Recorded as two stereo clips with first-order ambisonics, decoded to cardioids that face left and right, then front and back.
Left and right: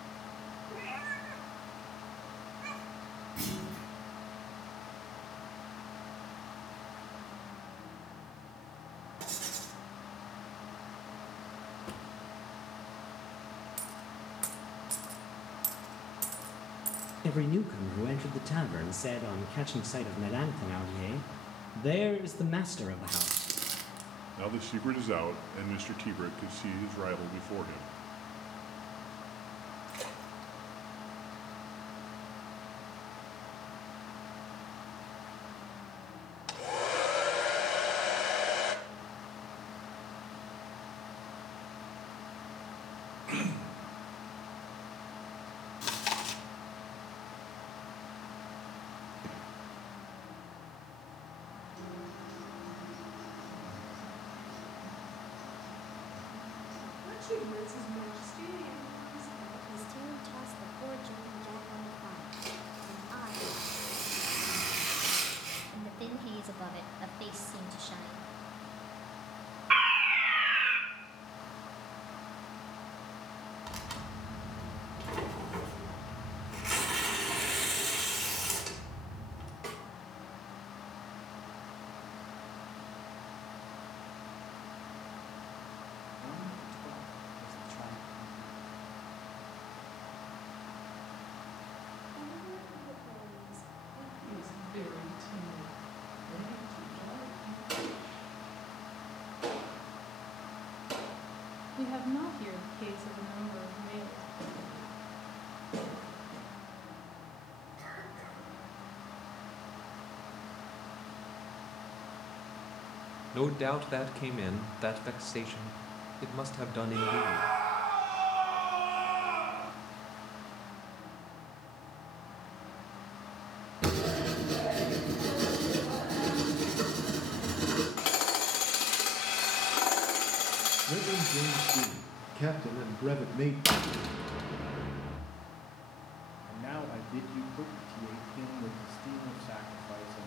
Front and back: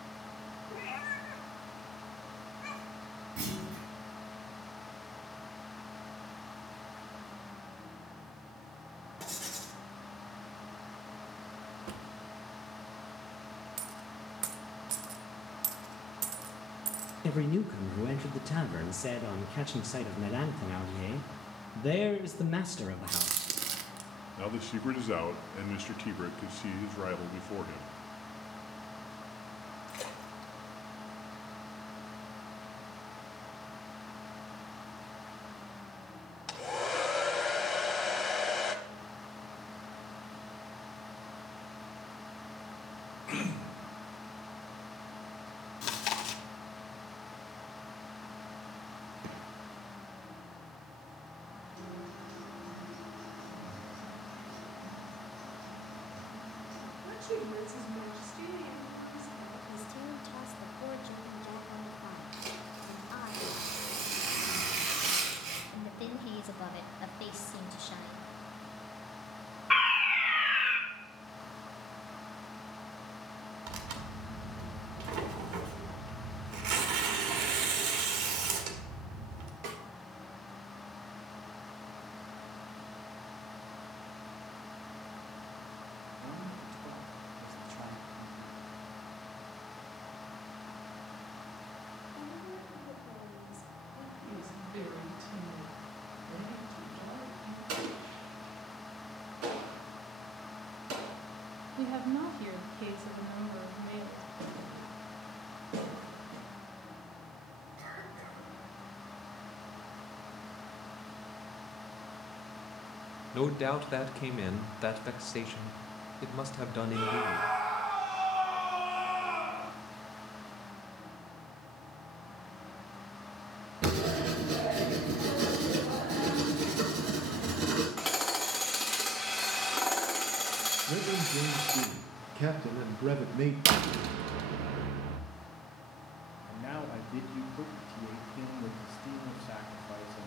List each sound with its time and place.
0.7 s a cat meowing: 5° right, 0.9 m; by 3.1 s 60° right, 1.8 m
3.4 s a clunk: 160° right, 6 m
9.2 s writing: 90° right, 1.4 m
11.9 s a drawer: 155° left, 0.7 m
13.8 s a dropped coin: 145° right, 0.7 m
17.2 s a man speaking: 40° left, 0.5 m
23.1 s a crack: 140° right, 0.9 m
24.4 s a man speaking: 55° right, 0.5 m
29.9 s a splash: 40° right, 1.5 m
36.5 s a hair dryer: 60° left, 0.8 m
43.3 s throat clearing: 45° right, 2.5 m
45.8 s chewing: 40° left, 0.8 m
49.2 s a gunshot: 175° left, 1.6 m
51.8 s a guitar: 150° right, 5.5 m
57.0 s a woman speaking: 160° right, 3 m
59.7 s a woman speaking: 15° right, 1.1 m
62.3 s tearing paper: 145° right, 4.5 m
65.7 s a woman speaking: 25° right, 1.0 m
69.7 s a fire alarm: 75° right, 1.8 m
73.7 s tearing paper: 175° right, 1.8 m
79.6 s a snare drum: 165° right, 2.5 m
86.2 s a man speaking: 125° left, 1.1 m
92.2 s a woman speaking: 40° right, 1.9 m
94.2 s a woman speaking: 160° right, 4 m
97.7 s an explosion: 160° right, 3.5 m
101.8 s a woman speaking: 175° right, 1.1 m
104.4 s a thud: 150° right, 3.5 m
107.8 s a cough: 150° right, 5.5 m
113.3 s a man speaking: 15° left, 0.6 m
116.9 s a scream: 105° right, 1.6 m
123.8 s writing: 145° right, 3 m
128.0 s hammering: 85° left, 0.7 m
130.9 s a man speaking: 170° right, 0.7 m
133.7 s a door slam: straight behind, 0.6 m
136.5 s a man speaking: 35° left, 1.0 m